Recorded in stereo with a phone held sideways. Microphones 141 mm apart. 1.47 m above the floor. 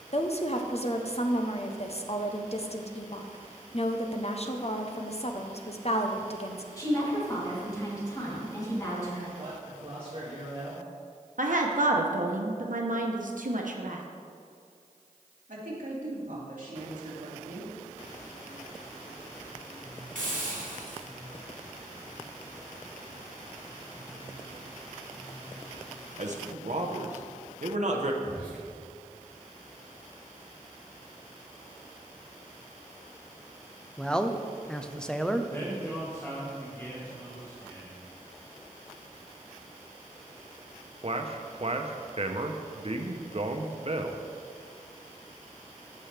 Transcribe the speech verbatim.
Those who have preserved some memory of this already distant epoch know that the National Guard from the suburbs was valiant against. She met her father from time to time, and he bowed to her. What, a philosopher hero? I had thought of going, but my mind is too much wrath. I think I do, Papa. She was good with you. As for robbers, they were not very. Well, asked the sailor. Then John Silence began to understand. Flash, flash, hammer, ding, dong, bell.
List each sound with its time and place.
0.1 s a woman speaking: 50° left (ahead or behind), 0.8 m
6.8 s a woman speaking: 25° left (ahead or behind), 3 m
9.4 s a man speaking: 40° right (ahead or behind), 2 m
11.4 s a woman speaking: 70° right (ahead or behind), 1.0 m
15.5 s a woman speaking: 65° right (ahead or behind), 3 m
20.1 s a hiss: 70° right (ahead or behind), 2.5 m
26.2 s a man speaking: 60° right (ahead or behind), 1.2 m
28.2 s whispering: 10° right (ahead or behind), 3 m
34.0 s a man speaking: 5° left (ahead or behind), 0.6 m
35.5 s a man speaking: 15° left (ahead or behind), 1.8 m
41.0 s a man speaking: 45° right (ahead or behind), 0.8 m